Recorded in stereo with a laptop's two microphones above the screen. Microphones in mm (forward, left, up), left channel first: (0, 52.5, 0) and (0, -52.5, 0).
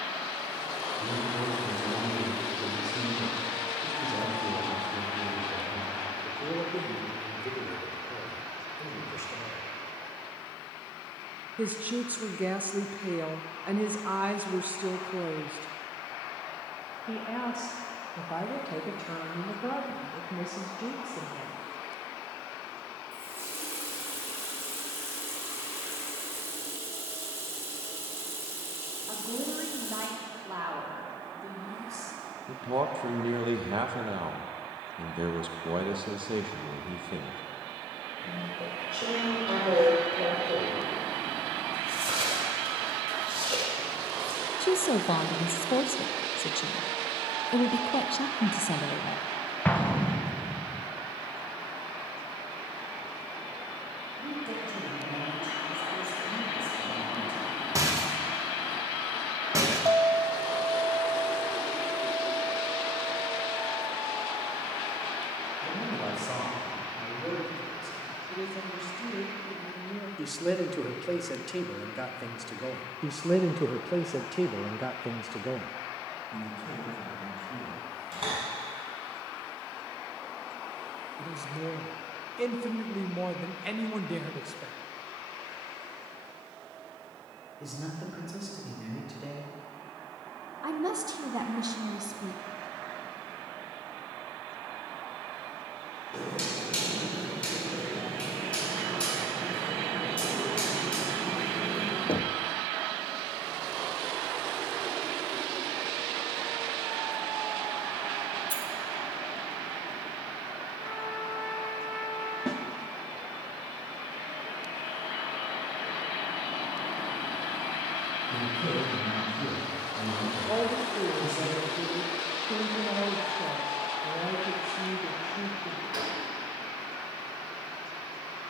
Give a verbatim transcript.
His cheeks were ghastly pale, and his eyes were still closed. He asked if I would take a turn in the garden with Missus Jewkes and him. A glittering night flower, the use. He talked for nearly half an hour, and there was quite a sensation when he finished. She's so fond of Missus Forster, said she. It would be quite shocking to send her away. He slid into her place at table and got things to going. He slid into her place at table and got things to going. It is more, infinitely more than anyone dared expect. Is not the princess to be married today? I must hear that missionary speak. All the fools that are good came from our trust, where I could see the truth of it.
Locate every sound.
1.0 s a man speaking: 40° right (ahead or behind), 4.5 m
6.2 s a man speaking: 25° left (ahead or behind), 1.5 m
11.6 s a woman speaking: 15° right (ahead or behind), 0.5 m
17.1 s a woman speaking: 15° left (ahead or behind), 0.8 m
23.1 s a running tap: 20° right (ahead or behind), 2.5 m
29.1 s a woman speaking: 30° right (ahead or behind), 2.5 m
32.5 s a man speaking: 50° right (ahead or behind), 0.9 m
38.2 s chewing: 65° right (ahead or behind), 2.0 m
44.6 s a woman speaking: 65° left (ahead or behind), 0.5 m
49.6 s an explosion: 15° left (ahead or behind), 0.6 m
54.2 s a man speaking: 55° right (ahead or behind), 5 m
57.8 s a rattle: 30° right (ahead or behind), 0.9 m
59.9 s a clink: 25° right (ahead or behind), 1.1 m
65.6 s a man speaking: 5° left (ahead or behind), 5.5 m
68.3 s a woman speaking: 5° left (ahead or behind), 2.5 m
70.2 s a man speaking: centre (ahead or behind), 1.4 m
73.0 s a man speaking: centre (ahead or behind), 0.5 m
76.3 s a man speaking: 55° left (ahead or behind), 1.8 m
78.1 s a door slam: 60° right (ahead or behind), 5 m
81.2 s a man speaking: 5° right (ahead or behind), 0.7 m
87.6 s a man speaking: centre (ahead or behind), 3.5 m
90.6 s a woman speaking: 40° right (ahead or behind), 0.9 m
96.1 s knocking: 15° left (ahead or behind), 4 m
102.1 s knocking: 55° left (ahead or behind), 0.5 m
108.5 s a dropped coin: 20° left (ahead or behind), 1.0 m
110.8 s a trumpet: 55° right (ahead or behind), 4 m
112.5 s a snare drum: 5° left (ahead or behind), 1.3 m
118.3 s a man speaking: 60° left (ahead or behind), 6 m
120.5 s a woman speaking: 10° right (ahead or behind), 1.0 m
125.9 s a gunshot: 45° right (ahead or behind), 2.5 m